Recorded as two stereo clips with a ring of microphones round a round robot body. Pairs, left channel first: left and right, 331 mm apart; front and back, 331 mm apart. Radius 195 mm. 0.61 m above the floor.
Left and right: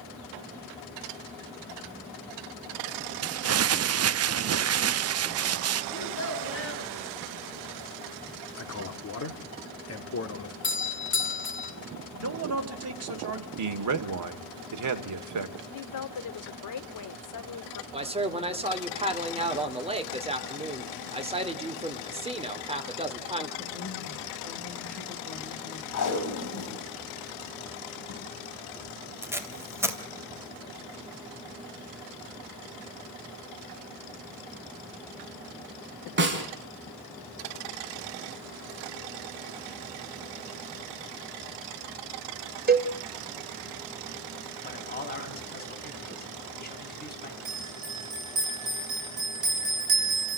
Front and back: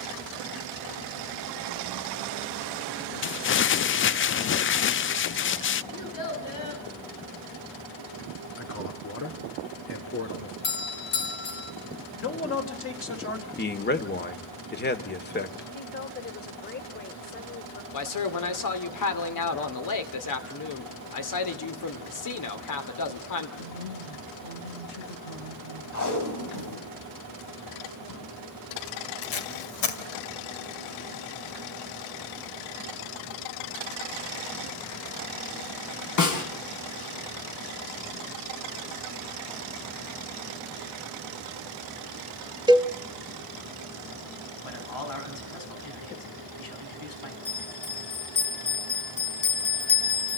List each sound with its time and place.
3.2 s crumpling: 50° right, 0.6 m
5.9 s a child speaking: 40° left, 7.5 m
8.6 s a man speaking: 50° left, 2 m
10.6 s a doorbell: 50° left, 2 m
12.2 s a man speaking: 50° right, 4 m
13.6 s a man speaking: 60° right, 1.8 m
15.7 s a woman speaking: 65° left, 1.8 m
17.9 s a man speaking: 20° right, 3 m
23.6 s a woman speaking: 5° left, 3.5 m
25.9 s tape being pulled: 50° left, 6 m
29.2 s tape being pulled: 5° right, 2.5 m
36.2 s a snare drum: 30° right, 3.5 m
42.7 s a cowbell: 115° right, 1.2 m
44.6 s a man speaking: 30° left, 6 m
47.5 s a bell: 45° right, 9.5 m